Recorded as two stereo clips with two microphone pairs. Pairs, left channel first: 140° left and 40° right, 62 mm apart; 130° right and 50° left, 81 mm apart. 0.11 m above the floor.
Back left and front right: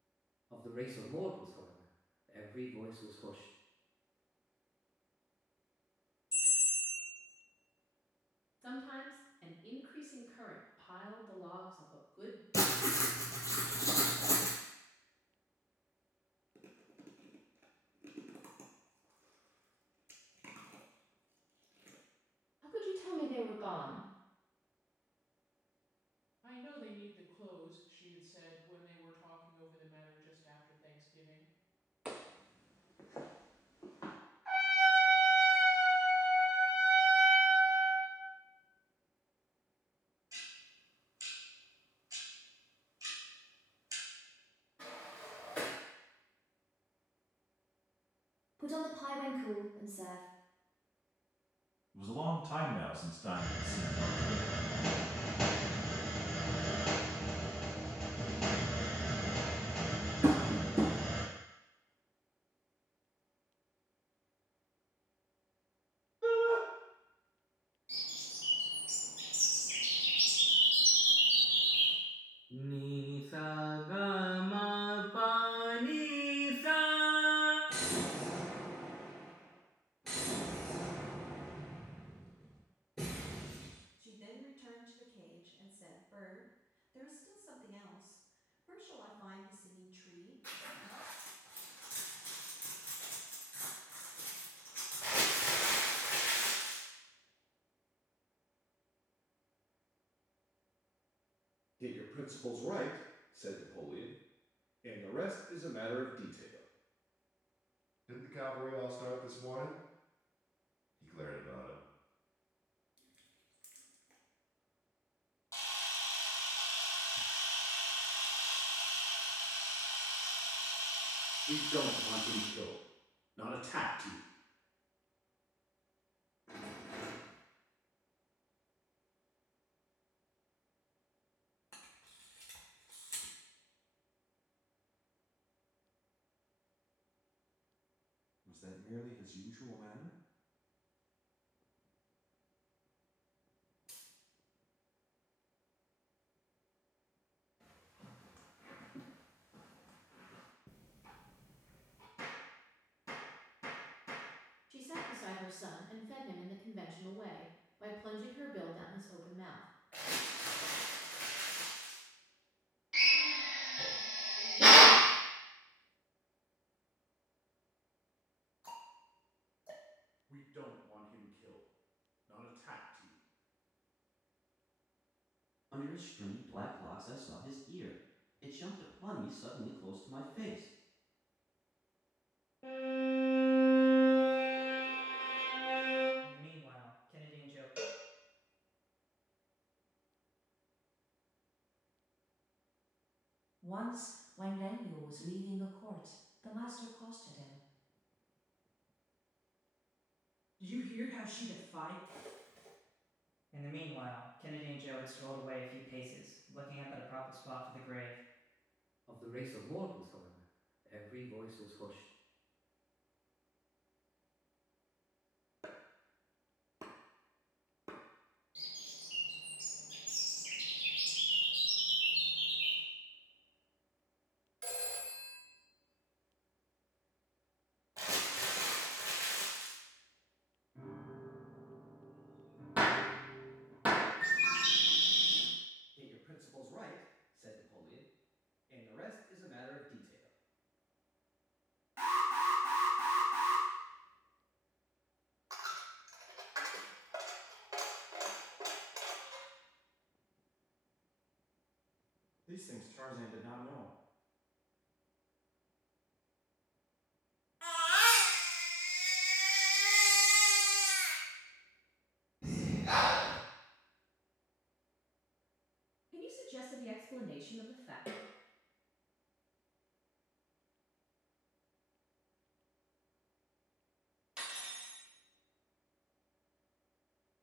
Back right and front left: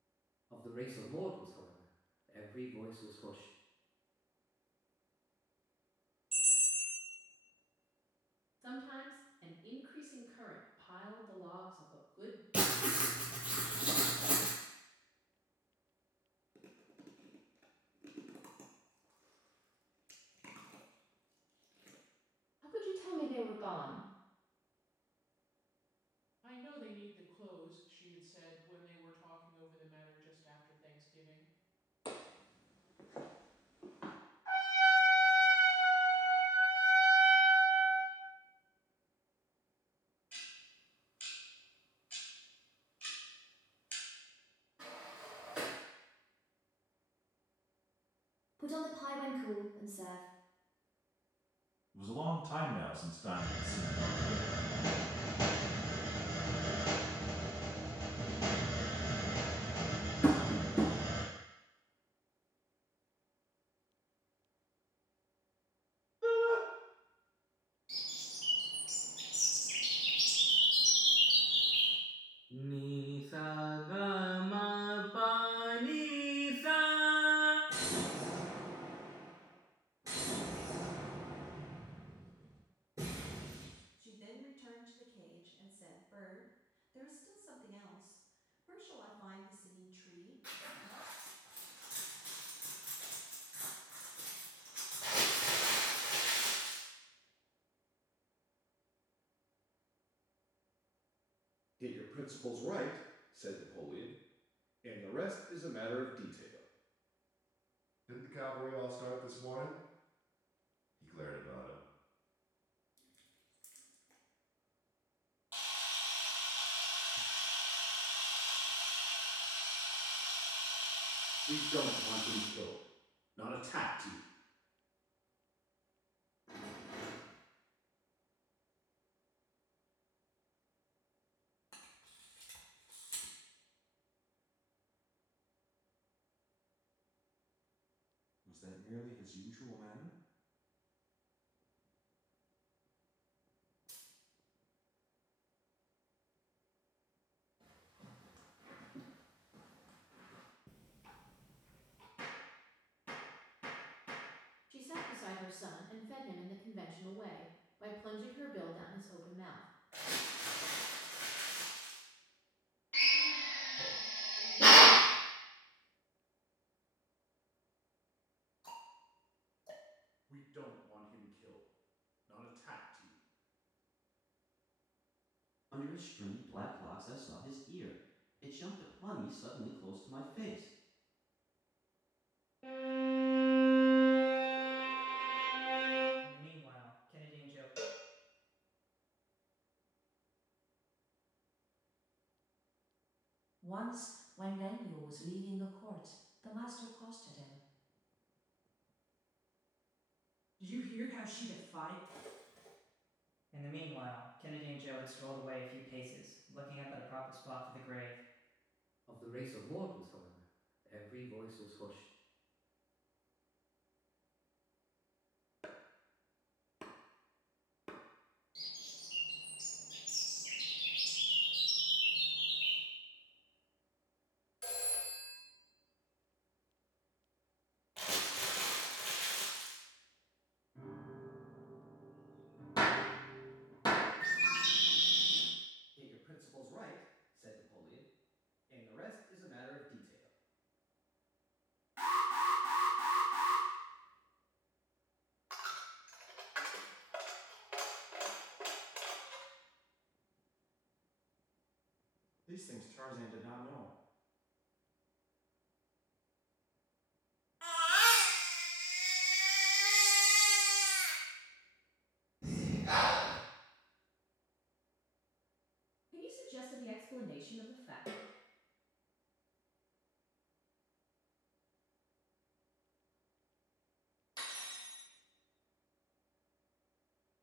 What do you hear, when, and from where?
0.5 s a man speaking: 105° right, 1.1 m
6.3 s a bell: 140° left, 1.8 m
8.6 s a woman speaking: 80° left, 1.6 m
12.5 s writing: 120° left, 0.6 m
16.6 s chewing: 5° right, 0.6 m
22.6 s a woman speaking: straight ahead, 1.3 m
26.4 s a woman speaking: 145° left, 2.0 m
32.0 s footsteps: 120° right, 0.6 m; by 34.1 s 150° left, 1.7 m
34.5 s a trumpet: 125° right, 0.8 m
40.3 s ticking: 60° right, 1.2 m
44.8 s a sliding door: 110° left, 1.1 m
48.6 s a woman speaking: 95° right, 1.2 m
51.9 s a man speaking: 105° right, 1.7 m
53.4 s a hiss: 140° right, 1.9 m
60.2 s tapping: 70° right, 0.7 m
66.2 s a shout: 15° right, 1.1 m
67.9 s a bird: 50° right, 1.8 m
72.5 s singing: 125° left, 1.3 m
77.7 s an explosion: 60° left, 1.0 m
84.0 s a woman speaking: 5° left, 1.2 m
90.4 s a zipper: 110° left, 1.2 m
95.0 s crumpling: 80° left, 1.5 m
101.8 s a man speaking: 140° left, 1.5 m
108.1 s a man speaking: 10° left, 1.2 m
113.0 s crushing: 105° right, 0.7 m
115.5 s a camera shutter: 115° left, 0.7 m
121.5 s a man speaking: 150° right, 1.9 m
126.5 s a rattle: 170° right, 1.2 m
131.7 s a camera shutter: straight behind, 1.4 m
138.4 s a man speaking: 155° left, 1.5 m
143.9 s a dropped coin: 45° left, 0.8 m
147.6 s footsteps: 60° left, 1.2 m; by 150.5 s 115° left, 1.7 m
150.7 s ticking: 140° left, 0.7 m
152.2 s a gunshot: 160° left, 1.8 m
154.7 s a woman speaking: 125° right, 1.8 m
159.9 s crumpling: 90° left, 1.4 m
162.9 s a drill: 105° right, 1.0 m
168.6 s ticking: 110° right, 1.1 m
170.3 s a man speaking: 25° right, 1.2 m
175.7 s a man speaking: 90° right, 1.8 m
182.6 s a violin: 150° left, 0.6 m
186.2 s a man speaking: 15° left, 1.1 m
187.8 s a cowbell: 100° right, 1.5 m
193.6 s a woman speaking: 155° left, 1.2 m
200.6 s a woman speaking: 120° left, 1.2 m
202.1 s cutlery clinking: 155° right, 1.1 m
203.5 s a man speaking: 115° left, 1.5 m
209.1 s a man speaking: 90° right, 1.3 m
215.6 s chopping: 40° right, 0.6 m
218.6 s a bird: 105° right, 1.1 m
224.6 s a phone ringing: 165° left, 0.7 m
228.0 s crumpling: 40° right, 0.8 m
230.8 s a piano: 70° right, 1.0 m
232.8 s a gunshot: 105° right, 0.8 m
234.2 s a bird: 105° left, 1.9 m
236.0 s a man speaking: 105° right, 1.6 m
242.0 s an alarm: 5° right, 1.0 m
245.5 s a dropped coin: 25° right, 0.7 m
252.5 s a man speaking: 70° right, 1.5 m
257.6 s a baby crying: 175° left, 0.5 m
262.4 s breathing: 85° left, 1.5 m
266.1 s a woman speaking: 120° right, 1.7 m
268.1 s a snare drum: 90° left, 1.0 m
274.4 s cutlery clinking: 115° right, 1.3 m